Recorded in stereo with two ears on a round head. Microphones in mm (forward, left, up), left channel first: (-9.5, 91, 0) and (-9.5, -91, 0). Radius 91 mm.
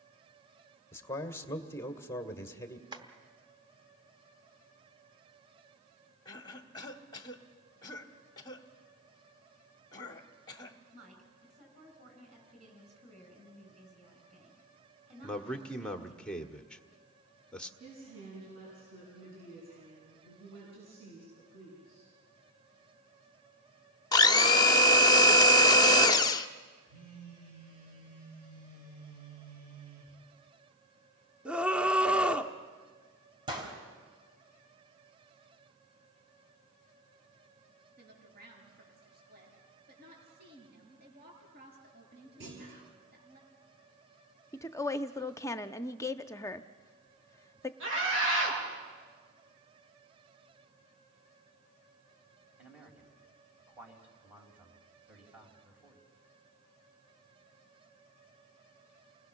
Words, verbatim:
The squire smote the oak floor with his heavy... Mavriki Mavrikevich. His hand let slip Medea's hand, and he went to seize the flutes. They looked around to Professor Split, but not seeing him, they walked across the opening to the cave that led... He took away his little cannon, and he gave it to her. The... An American. Quiet, blonde from thirty-five or forty.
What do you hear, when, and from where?
0.9 s a man speaking: 15° left (ahead or behind), 1.7 m
2.9 s tapping: 20° right (ahead or behind), 1.3 m
6.2 s a cough: 20° left (ahead or behind), 1.4 m
10.9 s a woman speaking: 35° right (ahead or behind), 6 m
15.2 s a man speaking: 5° left (ahead or behind), 1.3 m
17.8 s a woman speaking: 70° right (ahead or behind), 6.5 m
24.1 s a blender: 20° left (ahead or behind), 0.8 m
26.9 s a phone buzzing: 50° right (ahead or behind), 9.5 m
31.4 s a scream: 5° right (ahead or behind), 1.0 m
33.5 s a gunshot: 25° right (ahead or behind), 3.5 m
38.0 s a woman speaking: 50° right (ahead or behind), 8 m
42.4 s a clunk: 60° right (ahead or behind), 5.5 m
44.5 s a woman speaking: 15° left (ahead or behind), 0.6 m
47.8 s a scream: 65° right (ahead or behind), 10 m
52.6 s a man speaking: 5° right (ahead or behind), 3.5 m